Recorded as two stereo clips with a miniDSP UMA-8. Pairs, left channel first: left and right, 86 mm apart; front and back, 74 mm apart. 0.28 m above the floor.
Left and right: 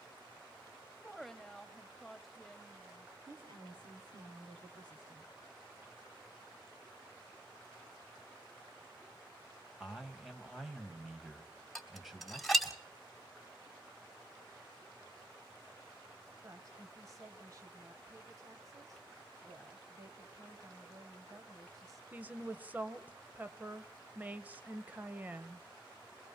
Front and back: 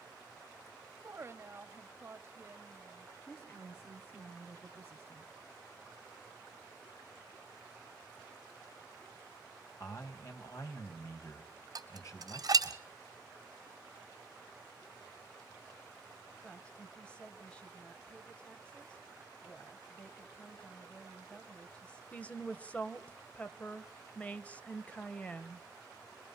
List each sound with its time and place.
1.0 s a woman speaking: 175° left, 1.1 m
3.3 s a woman speaking: 65° right, 6 m
9.8 s a man speaking: straight ahead, 1.9 m
11.8 s dishes clattering: 175° left, 1.3 m
16.4 s a woman speaking: 70° right, 1.9 m
22.1 s a woman speaking: 45° right, 0.9 m